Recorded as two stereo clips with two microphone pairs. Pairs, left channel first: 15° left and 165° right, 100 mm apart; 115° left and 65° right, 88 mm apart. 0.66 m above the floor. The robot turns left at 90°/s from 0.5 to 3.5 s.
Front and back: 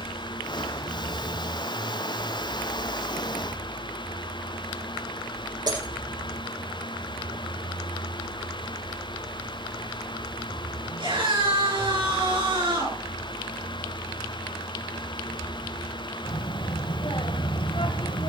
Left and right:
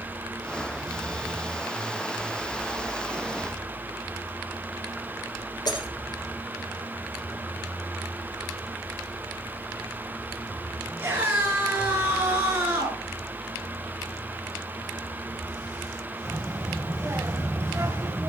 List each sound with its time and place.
5.7 s breaking glass: 150° left, 6.5 m
11.0 s a scream: 135° right, 9 m
16.2 s a child speaking: 10° right, 3 m